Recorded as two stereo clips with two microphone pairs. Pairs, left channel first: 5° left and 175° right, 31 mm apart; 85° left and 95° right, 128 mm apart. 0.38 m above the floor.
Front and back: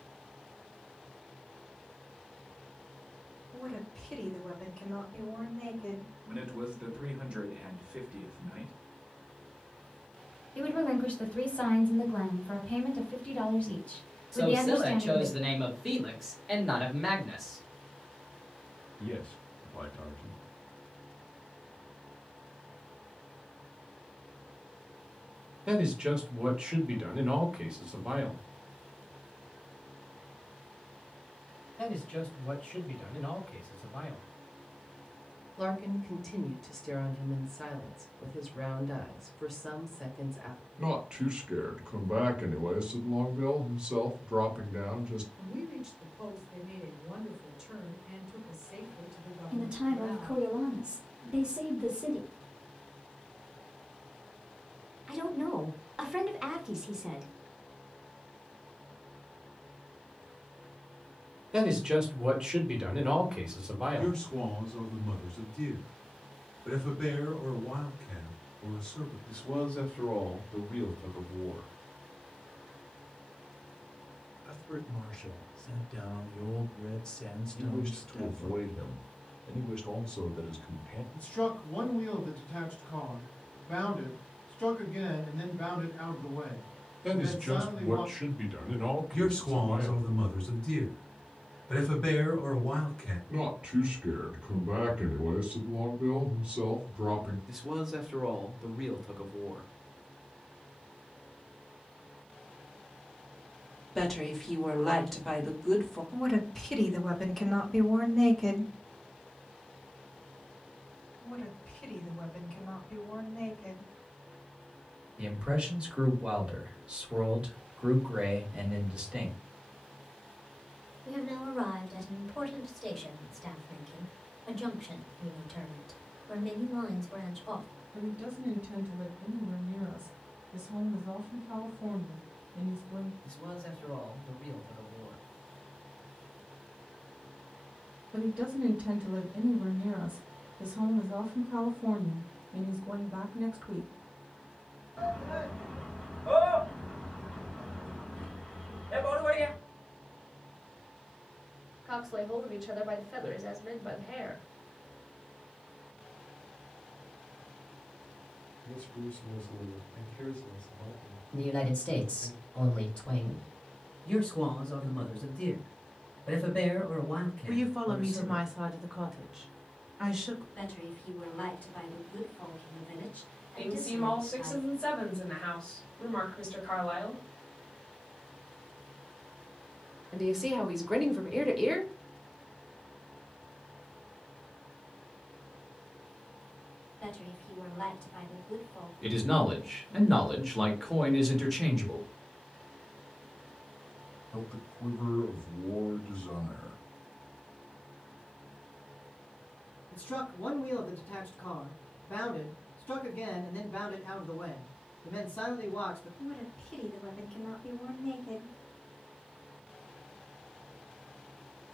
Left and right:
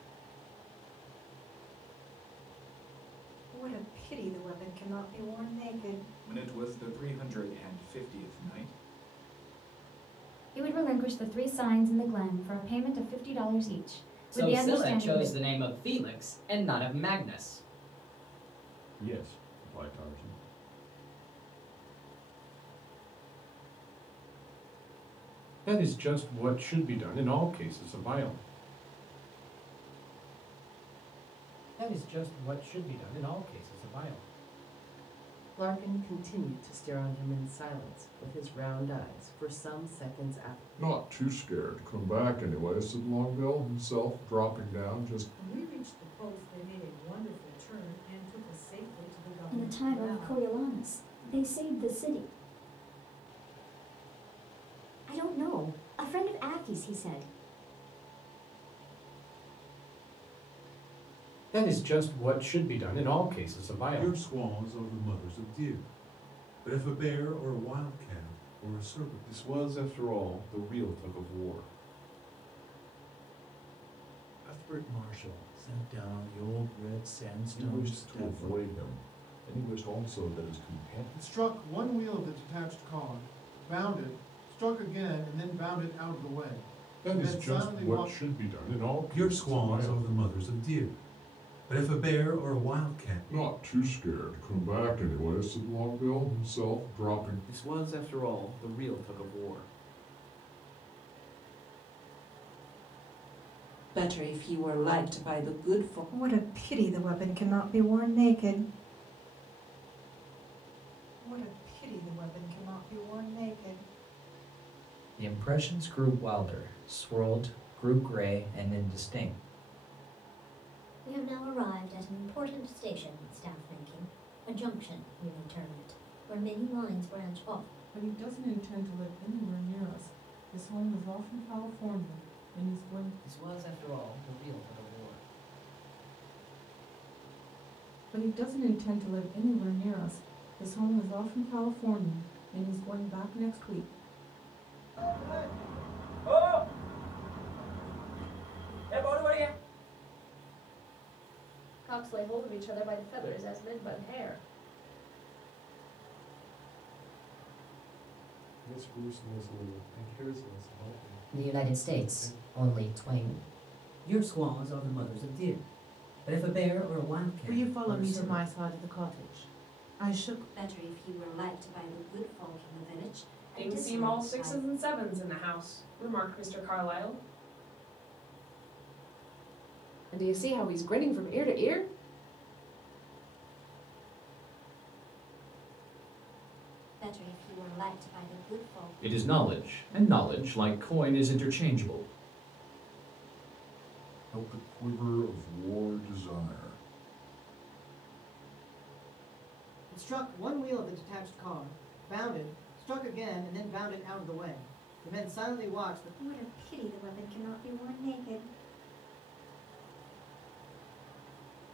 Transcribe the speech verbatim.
What a pity the weapon cannot be worn naked. When it was the three hundred fiftieth night, he would relinquish the three signs in the glen for a payment of fifty dollars each. So Scylla chose the name of Felix and not of Magnus. Yes, replied Tarzan. That is just what should be done in all cases of violence. That is just what should be done in all cases of violence. Larkin continued to stare on him in silence with his round eyes for some seconds after. Not too scared to come back anyway, said Longbill, himself dropping down just... When we reached the post, they made a wonderful turn and took us safely to the government. In the time of Coriolanus, they saved the city. I don't know. A friend of Aki's, he said. That is just what should be done in all cases of violence. Your swans are the mothers of deer. But if a bear or a wildcat or a serpent... This was, after all, the real tug of war. Cuthbert Marshall sat down on the old red sandstone. He wished to avoid him, and he wished also that his companion... It struck one wheel of its attached car, bounded, struck again, and then bounded out of the way. That is just what should be done in all cases. Your swans are the mothers of deer. But if a bear or a wildcat... Not too scared to come back anyway, said Longbill, himself dropping... This was, after all, the real tug of war. Better if he were liked by the good folk. What a pity the weapon cannot be worn naked. What a pity the weapon cannot be worn naked. The impressions grew wilder, swirled, grew gray, and indistinct. We have now arrived at an important station, staff thinking. A junction, we may term it, where many lines branch off. But he doesn't intend to live anywhere near us. This one was off in California, and he's going... This was, after all, the real tug of war. But he doesn't intend to live anywhere near us. His home is off in California, and he's going back next week. Hey. Oh! Hey, boy, what are you? Cocks lay hold of each other by the feathers as men by the hair. Miss Bruce Mosley and here's Miss Malcolm. In the United States, only Twain. Your squaws are the mothers of deer. But if a bear or a wildcat... Will you follow me to my side of the cottage? I shook. Better if he were liked by the good folk in the village. Ain't seem all sixes and sevens in the house, remarked Mister Carlyle. And do you see how he's grinning from ear to ear? Better if he were liked by the good folk. It is knowledge, and knowledge, like coin, is interchangeable. Felt the quiver of war desire. It struck one wheel of the detached car, bounded, struck again, and then bounded out of the way. The men silently watched the... What a pity the weapon cannot be worn naked.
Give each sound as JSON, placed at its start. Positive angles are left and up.
{"t": 3.5, "sound": "a woman speaking", "azimuth_deg": 95, "distance_m": 1.2}
{"t": 6.3, "sound": "a man speaking", "azimuth_deg": 175, "distance_m": 1.2}
{"t": 10.6, "sound": "a woman speaking", "azimuth_deg": 15, "distance_m": 1.2}
{"t": 14.3, "sound": "a man speaking", "azimuth_deg": -95, "distance_m": 1.3}
{"t": 19.0, "sound": "a man speaking", "azimuth_deg": -30, "distance_m": 2.0}
{"t": 25.7, "sound": "a man speaking", "azimuth_deg": -155, "distance_m": 0.8}
{"t": 31.8, "sound": "a man speaking", "azimuth_deg": -30, "distance_m": 2.0}
{"t": 35.6, "sound": "a woman speaking", "azimuth_deg": 70, "distance_m": 1.1}
{"t": 40.8, "sound": "a man speaking", "azimuth_deg": -135, "distance_m": 0.9}
{"t": 45.4, "sound": "a woman speaking", "azimuth_deg": 140, "distance_m": 1.5}
{"t": 49.5, "sound": "a woman speaking", "azimuth_deg": -125, "distance_m": 1.0}
{"t": 55.1, "sound": "a woman speaking", "azimuth_deg": -130, "distance_m": 0.8}
{"t": 61.5, "sound": "a man speaking", "azimuth_deg": 135, "distance_m": 1.0}
{"t": 64.0, "sound": "a man speaking", "azimuth_deg": -45, "distance_m": 1.5}
{"t": 69.3, "sound": "a man speaking", "azimuth_deg": -10, "distance_m": 1.1}
{"t": 74.5, "sound": "a man speaking", "azimuth_deg": -20, "distance_m": 0.9}
{"t": 77.5, "sound": "a man speaking", "azimuth_deg": 30, "distance_m": 0.8}
{"t": 81.1, "sound": "a man speaking", "azimuth_deg": -25, "distance_m": 2.0}
{"t": 87.0, "sound": "a man speaking", "azimuth_deg": -95, "distance_m": 1.0}
{"t": 89.1, "sound": "a man speaking", "azimuth_deg": 20, "distance_m": 1.3}
{"t": 93.3, "sound": "a man speaking", "azimuth_deg": -160, "distance_m": 1.6}
{"t": 97.5, "sound": "a man speaking", "azimuth_deg": 125, "distance_m": 0.8}
{"t": 104.0, "sound": "a woman speaking", "azimuth_deg": -75, "distance_m": 1.0}
{"t": 106.1, "sound": "a woman speaking", "azimuth_deg": -65, "distance_m": 0.8}
{"t": 111.2, "sound": "a woman speaking", "azimuth_deg": -45, "distance_m": 2.5}
{"t": 115.2, "sound": "a man speaking", "azimuth_deg": -145, "distance_m": 1.1}
{"t": 121.0, "sound": "a woman speaking", "azimuth_deg": -75, "distance_m": 1.6}
{"t": 127.9, "sound": "a woman speaking", "azimuth_deg": -165, "distance_m": 1.7}
{"t": 133.2, "sound": "a man speaking", "azimuth_deg": -45, "distance_m": 2.0}
{"t": 138.1, "sound": "a woman speaking", "azimuth_deg": -165, "distance_m": 1.1}
{"t": 145.0, "sound": "a shout", "azimuth_deg": -50, "distance_m": 1.2}
{"t": 151.8, "sound": "a woman speaking", "azimuth_deg": 100, "distance_m": 1.1}
{"t": 158.6, "sound": "a man speaking", "azimuth_deg": -40, "distance_m": 2.5}
{"t": 161.3, "sound": "a man speaking", "azimuth_deg": -40, "distance_m": 1.8}
{"t": 164.1, "sound": "a man speaking", "azimuth_deg": -30, "distance_m": 2.0}
{"t": 167.5, "sound": "a woman speaking", "azimuth_deg": -115, "distance_m": 0.8}
{"t": 170.6, "sound": "a woman speaking", "azimuth_deg": -10, "distance_m": 2.0}
{"t": 173.6, "sound": "a woman speaking", "azimuth_deg": -55, "distance_m": 2.0}
{"t": 180.1, "sound": "a woman speaking", "azimuth_deg": 100, "distance_m": 0.9}
{"t": 187.0, "sound": "a woman speaking", "azimuth_deg": -35, "distance_m": 2.5}
{"t": 189.0, "sound": "a man speaking", "azimuth_deg": -85, "distance_m": 0.9}
{"t": 194.3, "sound": "a man speaking", "azimuth_deg": -25, "distance_m": 2.0}
{"t": 199.9, "sound": "a man speaking", "azimuth_deg": -15, "distance_m": 2.5}
{"t": 206.2, "sound": "a woman speaking", "azimuth_deg": -15, "distance_m": 0.8}